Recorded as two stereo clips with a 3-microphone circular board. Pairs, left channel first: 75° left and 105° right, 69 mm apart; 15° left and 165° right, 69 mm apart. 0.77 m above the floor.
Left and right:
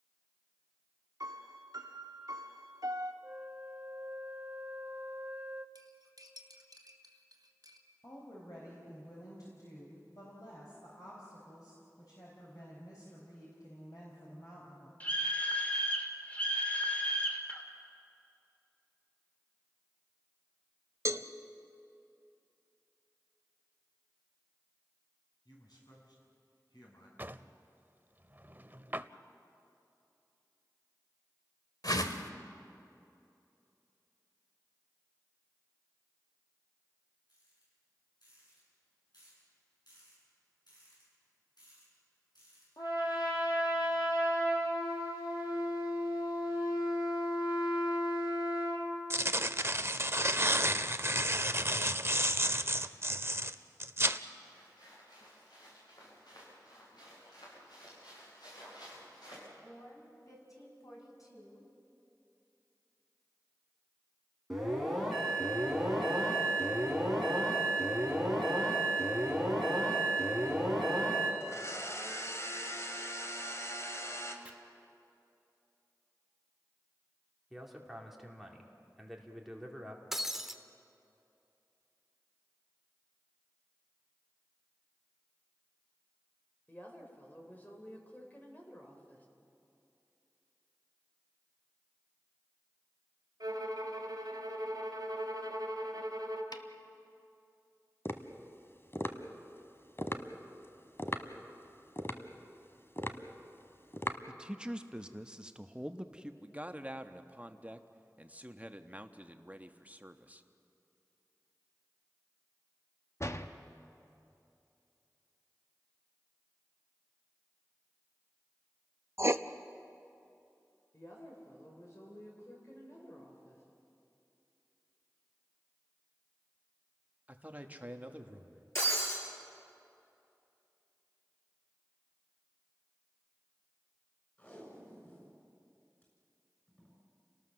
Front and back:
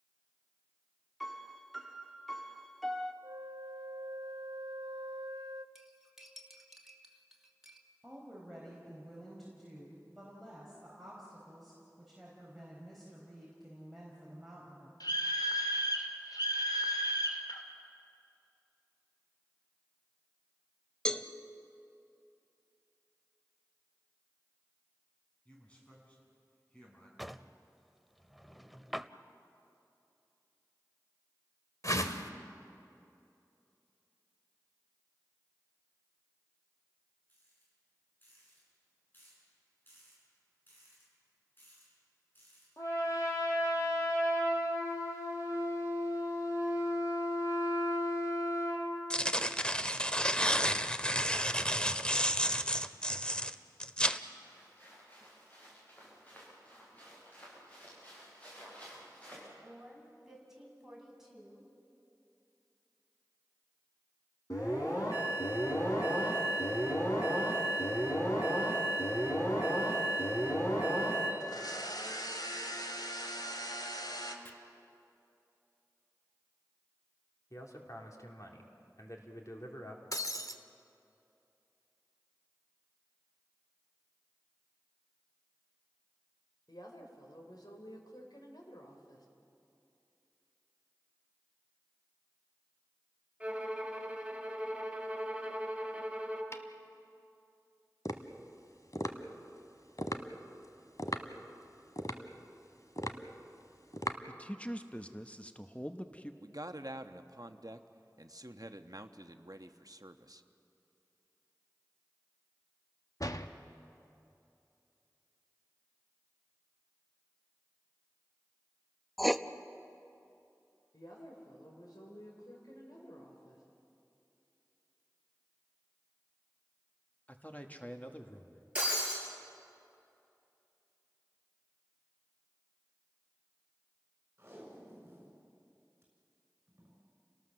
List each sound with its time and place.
1.2 s a piano: 75° right, 1.2 m
3.2 s a flute: 165° right, 0.7 m
5.8 s cutlery clinking: 80° right, 1.9 m
8.0 s a woman speaking: 100° left, 4 m
15.0 s a scream: 10° left, 3 m
21.1 s a cowbell: 60° right, 0.9 m
25.4 s a man speaking: 85° left, 6 m
27.2 s a drawer: 80° right, 0.5 m
31.8 s a whoosh: 55° left, 1.2 m
37.3 s a rattle: 75° left, 9.5 m
42.8 s a trumpet: 55° left, 4.5 m
49.1 s tearing paper: 60° right, 0.6 m
54.4 s footsteps: 75° left, 8.5 m; by 59.4 s 85° left, 11.5 m
59.6 s a woman speaking: 110° left, 5.5 m
64.5 s an alarm: 15° right, 5 m
71.4 s a blender: 30° left, 1.8 m
74.5 s chopping: 35° right, 0.9 m
77.5 s a man speaking: 15° right, 2.5 m
80.1 s breaking glass: 20° right, 0.9 m
86.7 s a woman speaking: 10° left, 3 m
93.4 s a violin: 90° right, 2.5 m
96.5 s a snare drum: 65° left, 1.2 m
98.0 s tapping: 30° left, 1.0 m
104.3 s a man speaking: 40° right, 0.8 m
106.4 s a man speaking: 165° right, 0.9 m
113.2 s a door slam: 35° left, 0.9 m
119.2 s writing: 75° right, 0.6 m
120.9 s a woman speaking: 30° left, 3 m
127.3 s a man speaking: 45° right, 1.3 m
128.8 s breaking glass: 120° left, 8.5 m
134.4 s tape being pulled: 135° left, 6.5 m